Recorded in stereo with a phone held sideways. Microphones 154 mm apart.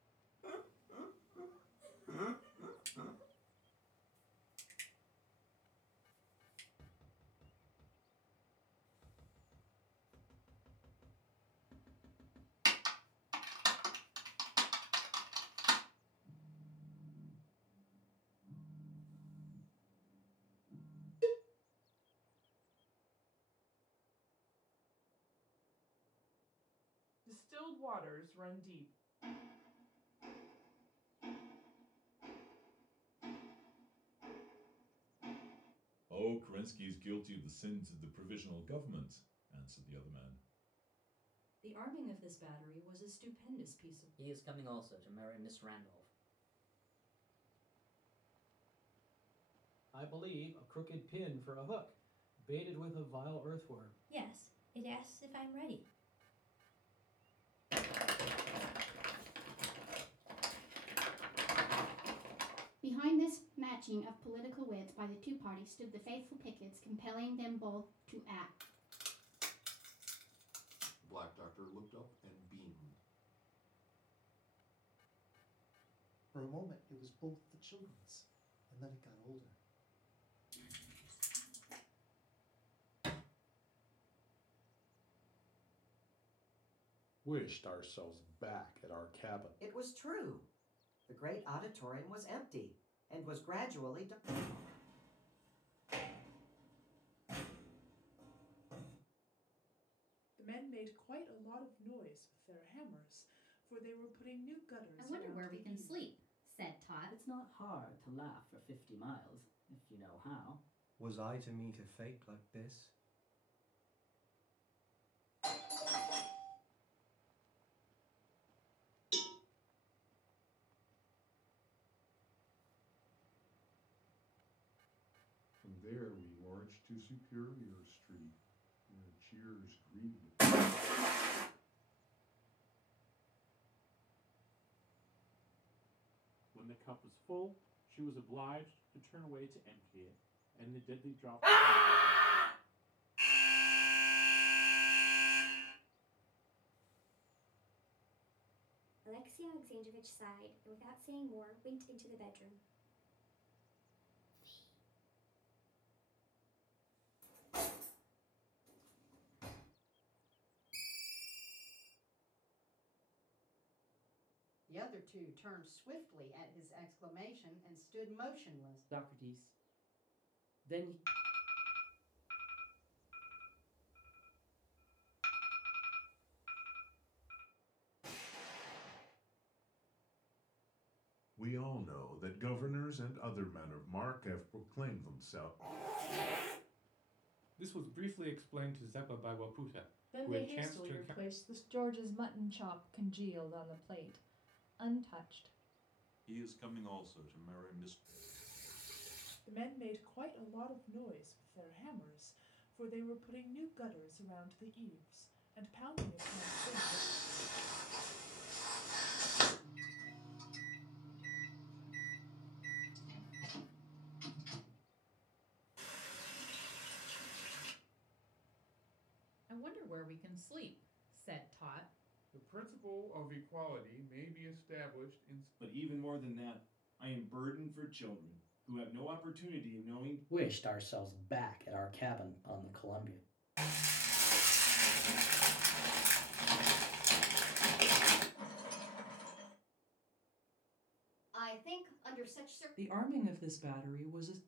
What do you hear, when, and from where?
0.4 s laughter: 70° left (ahead or behind), 0.8 m; by 3.3 s 10° right (ahead or behind), 1.7 m
2.9 s a crack: 20° right (ahead or behind), 0.9 m
6.8 s tapping: 5° left (ahead or behind), 0.8 m
12.7 s typing on a keyboard: 25° right (ahead or behind), 0.6 m
16.2 s a phone buzzing: 10° right (ahead or behind), 1.9 m
21.2 s a cowbell: 70° right (ahead or behind), 1.0 m
27.3 s a woman speaking: 10° right (ahead or behind), 1.7 m
29.2 s ticking: 20° left (ahead or behind), 1.6 m
36.1 s a man speaking: 65° right (ahead or behind), 0.7 m
41.6 s a woman speaking: 65° right (ahead or behind), 1.0 m
44.2 s a man speaking: 25° right (ahead or behind), 0.6 m
49.9 s a man speaking: 25° left (ahead or behind), 1.4 m
54.1 s a woman speaking: 55° right (ahead or behind), 0.7 m
57.7 s crumpling: 65° right (ahead or behind), 0.6 m
62.8 s a woman speaking: 60° right (ahead or behind), 0.5 m
68.6 s a crack: 5° right (ahead or behind), 1.2 m
71.0 s a man speaking: 25° left (ahead or behind), 1.4 m
76.3 s a man speaking: 25° left (ahead or behind), 0.7 m
80.5 s crushing: 25° left (ahead or behind), 1.4 m
83.0 s a thud: 35° right (ahead or behind), 1.2 m
87.2 s a man speaking: 30° left (ahead or behind), 0.5 m
89.6 s a man speaking: 45° left (ahead or behind), 1.7 m
94.2 s a drawer: 20° right (ahead or behind), 0.7 m
100.4 s a woman speaking: 80° left, 0.7 m
105.0 s a woman speaking: 75° right (ahead or behind), 1.0 m
107.1 s a man speaking: 60° left (ahead or behind), 1.4 m
111.0 s a man speaking: 10° right (ahead or behind), 0.5 m
115.4 s a doorbell: 15° left (ahead or behind), 1.6 m
119.1 s a cowbell: 50° left (ahead or behind), 1.8 m
125.6 s a man speaking: 20° left (ahead or behind), 0.9 m
130.4 s a splash: 15° right (ahead or behind), 1.6 m
136.5 s a man speaking: 15° left (ahead or behind), 1.0 m
141.4 s a scream: 10° left (ahead or behind), 1.5 m
143.2 s an alarm: 25° left (ahead or behind), 1.4 m
149.1 s a woman speaking: 75° right (ahead or behind), 0.9 m
154.3 s whispering: 25° left (ahead or behind), 0.5 m
157.2 s cutlery clinking: 25° left (ahead or behind), 1.0 m
160.7 s a ringtone: 55° left (ahead or behind), 1.3 m
164.7 s a woman speaking: 15° right (ahead or behind), 1.7 m
168.9 s a man speaking: 65° right (ahead or behind), 0.6 m
171.1 s an alarm: 25° left (ahead or behind), 1.0 m
178.0 s an explosion: 5° right (ahead or behind), 2.0 m
181.4 s a man speaking: 20° left (ahead or behind), 0.6 m
185.6 s a zipper: centre (ahead or behind), 1.0 m
187.6 s a man speaking: 50° right (ahead or behind), 0.6 m
190.1 s a woman speaking: 55° left (ahead or behind), 1.0 m
191.7 s a woman speaking: 30° right (ahead or behind), 0.6 m
196.3 s a man speaking: 5° left (ahead or behind), 0.7 m
198.1 s a running tap: 75° right (ahead or behind), 1.0 m
199.5 s a woman speaking: 45° left (ahead or behind), 0.7 m
206.0 s breathing: 60° left (ahead or behind), 0.9 m
209.6 s a microwave: 10° left (ahead or behind), 1.3 m
215.8 s a running tap: 45° left (ahead or behind), 1.5 m
219.5 s a woman speaking: 60° right (ahead or behind), 0.6 m
222.3 s a man speaking: 80° right, 0.7 m
225.6 s a man speaking: 30° right (ahead or behind), 1.4 m
230.3 s a man speaking: 70° left (ahead or behind), 0.6 m
233.6 s dishes clattering: 15° right (ahead or behind), 0.6 m
238.3 s a rattle: 30° left (ahead or behind), 0.8 m
241.3 s a woman speaking: 45° left (ahead or behind), 1.4 m
242.8 s a woman speaking: 65° right (ahead or behind), 0.6 m